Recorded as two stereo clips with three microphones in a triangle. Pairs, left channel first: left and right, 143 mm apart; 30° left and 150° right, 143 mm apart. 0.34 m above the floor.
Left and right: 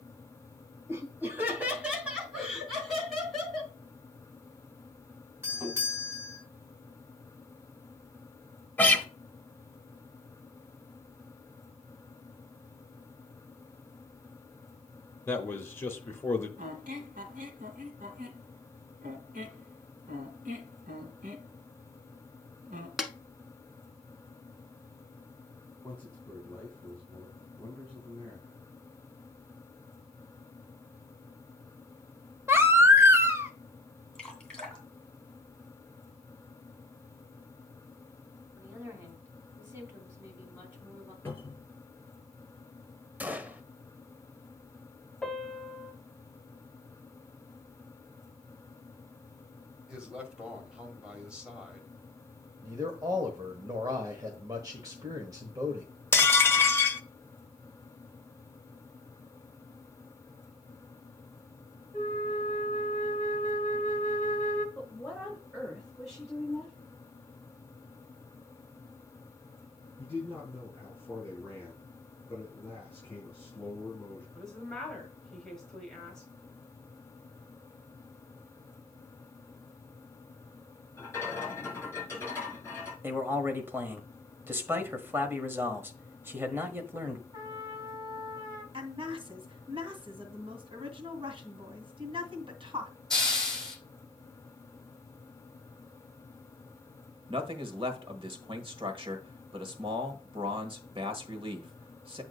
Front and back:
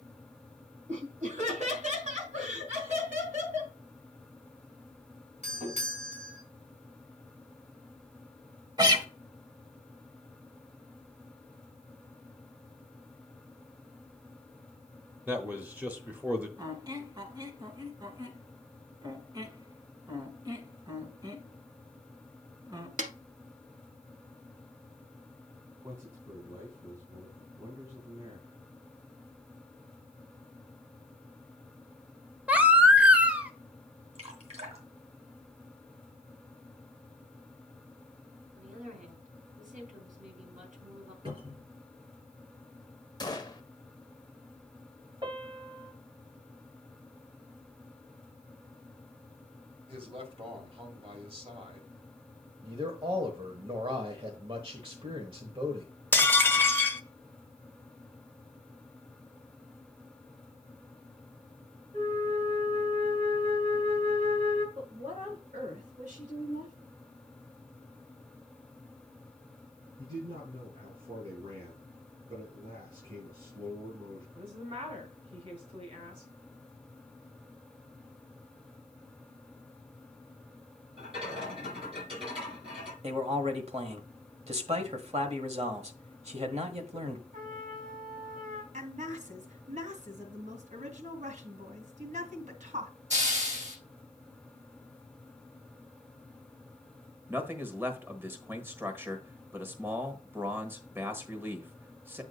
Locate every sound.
0.9 s laughter: 160° right, 2 m; by 3.7 s 175° left, 4 m
5.4 s a doorbell: 165° right, 4 m
8.8 s a guitar: 165° left, 1.1 m
15.3 s a man speaking: 145° left, 0.9 m
16.6 s a squeak: 90° right, 1.5 m
23.0 s a snare drum: straight behind, 0.9 m
25.8 s a man speaking: 165° left, 3 m
32.5 s a baby crying: 90° right, 0.9 m
34.1 s dripping: 175° left, 2.5 m
38.6 s a woman speaking: 165° right, 3.5 m
41.2 s a cupboard door: 165° left, 4.5 m
43.2 s a gunshot: 20° right, 0.7 m
45.2 s a piano: 175° left, 0.7 m
49.9 s a man speaking: 170° right, 1.8 m
52.6 s a man speaking: 135° right, 1.1 m
56.1 s dishes clattering: 65° left, 0.6 m
61.9 s a flute: 135° right, 2.0 m
64.8 s a woman speaking: straight behind, 4.5 m
70.0 s a man speaking: 165° left, 4 m
74.3 s a woman speaking: 175° left, 1.7 m
81.0 s a rattle: 165° left, 5 m
83.0 s a man speaking: 160° right, 1.3 m
87.3 s a trumpet: 150° right, 1.6 m
88.7 s a woman speaking: 140° right, 2.5 m
93.1 s a hiss: 175° left, 4.5 m
97.3 s a man speaking: 85° right, 1.3 m